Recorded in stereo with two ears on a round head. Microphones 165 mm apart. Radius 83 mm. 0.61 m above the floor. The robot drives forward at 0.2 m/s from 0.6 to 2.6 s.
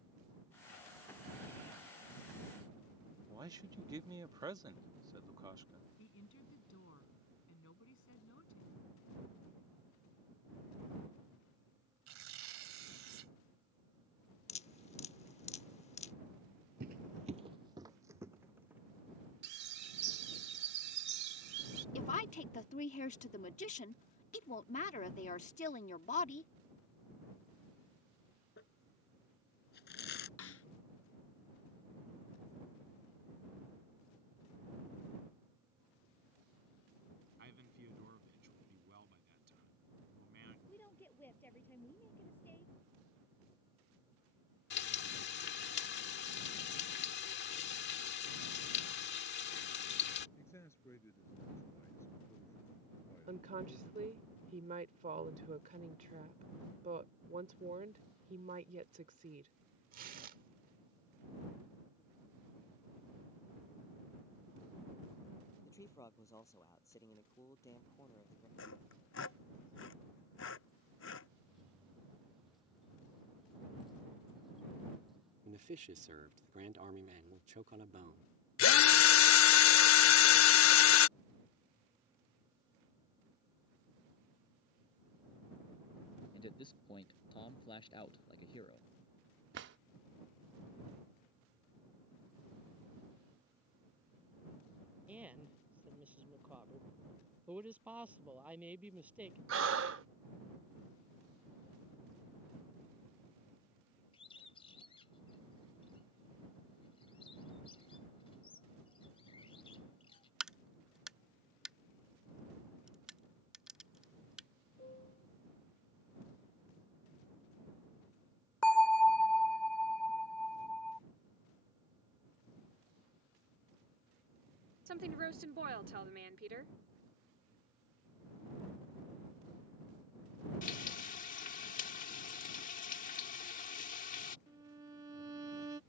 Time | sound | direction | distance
3.3 | a man speaking | 20° right (ahead or behind) | ?
6.0 | a woman speaking | 75° left (ahead or behind) | ?
12.1 | tearing paper | 75° right (ahead or behind) | ?
14.5 | dripping | 35° left (ahead or behind) | ?
16.8 | footsteps | 50° right (ahead or behind) | ?
19.4 | a bird | 60° right (ahead or behind) | ?
21.9 | a woman speaking | 40° left (ahead or behind) | ?
28.6 | crumpling | 55° left (ahead or behind) | ?
30.4 | a snare drum | 80° left | ?
37.4 | a man speaking | 60° right (ahead or behind) | ?
40.7 | a woman speaking | 10° left (ahead or behind) | ?
44.7 | frying | 60° left (ahead or behind) | ?
50.4 | a man speaking | 15° left (ahead or behind) | ?
53.3 | a woman speaking | 40° right (ahead or behind) | ?
59.9 | tearing paper | 45° right (ahead or behind) | ?
65.7 | a man speaking | 15° left (ahead or behind) | ?
68.6 | sawing | 65° left (ahead or behind) | ?
71.4 | keys jangling | centre (ahead or behind) | ?
75.5 | a man speaking | 40° right (ahead or behind) | ?
78.6 | a drill | 80° left | ?
86.3 | a man speaking | 25° left (ahead or behind) | ?
89.5 | a drawer | 60° right (ahead or behind) | ?
95.1 | a woman speaking | 10° right (ahead or behind) | ?
99.5 | breathing | 65° right (ahead or behind) | ?
104.1 | a bird | 30° left (ahead or behind) | ?
110.4 | a crack | 5° right (ahead or behind) | ?
114.8 | a piano | 40° left (ahead or behind) | ?
118.6 | a bell | 5° left (ahead or behind) | ?
124.9 | a woman speaking | 50° right (ahead or behind) | ?
130.6 | frying | 45° left (ahead or behind) | ?
134.5 | a violin | 20° right (ahead or behind) | ?